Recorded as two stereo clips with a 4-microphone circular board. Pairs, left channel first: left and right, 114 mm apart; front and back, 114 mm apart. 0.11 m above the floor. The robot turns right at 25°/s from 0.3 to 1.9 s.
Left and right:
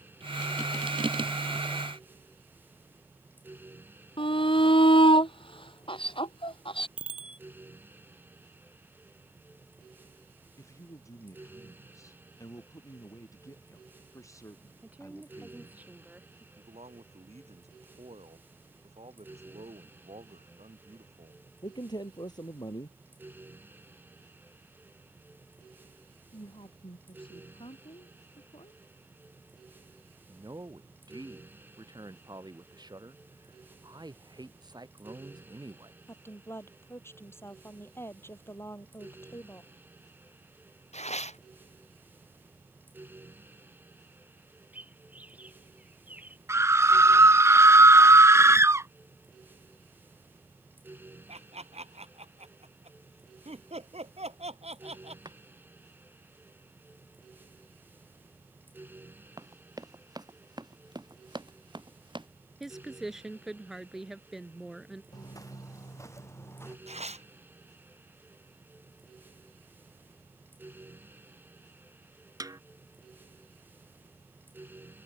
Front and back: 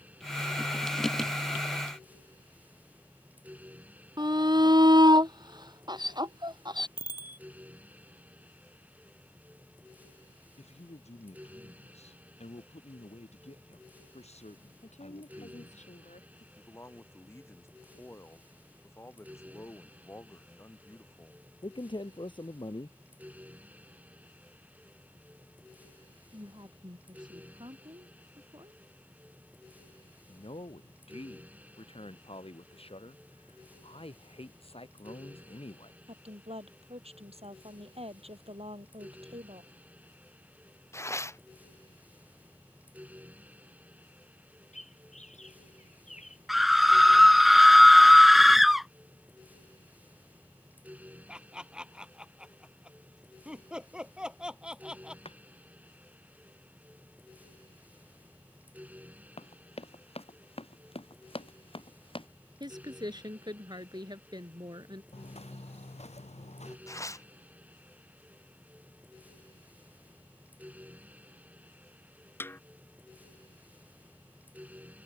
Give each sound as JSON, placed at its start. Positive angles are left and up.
{"t": 4.2, "sound": "a shout", "azimuth_deg": 130}
{"t": 7.0, "sound": "a bicycle bell", "azimuth_deg": 50}
{"t": 10.6, "sound": "a man speaking", "azimuth_deg": 25}
{"t": 14.8, "sound": "a woman speaking", "azimuth_deg": -15}
{"t": 16.6, "sound": "a man speaking", "azimuth_deg": -65}
{"t": 21.6, "sound": "a man speaking", "azimuth_deg": 40}
{"t": 26.3, "sound": "a woman speaking", "azimuth_deg": 130}
{"t": 30.3, "sound": "a man speaking", "azimuth_deg": -35}
{"t": 36.1, "sound": "a woman speaking", "azimuth_deg": 160}
{"t": 40.9, "sound": "tearing paper", "azimuth_deg": 65}
{"t": 44.7, "sound": "a bird", "azimuth_deg": -15}
{"t": 46.5, "sound": "a scream", "azimuth_deg": -95}
{"t": 51.3, "sound": "laughter", "azimuth_deg": -100}
{"t": 55.2, "sound": "chopping", "azimuth_deg": -35}
{"t": 59.4, "sound": "running footsteps", "azimuth_deg": -30}
{"t": 62.6, "sound": "a woman speaking", "azimuth_deg": -175}
{"t": 65.1, "sound": "footsteps", "azimuth_deg": 30}
{"t": 66.9, "sound": "tearing paper", "azimuth_deg": -65}
{"t": 72.4, "sound": "a snare drum", "azimuth_deg": -55}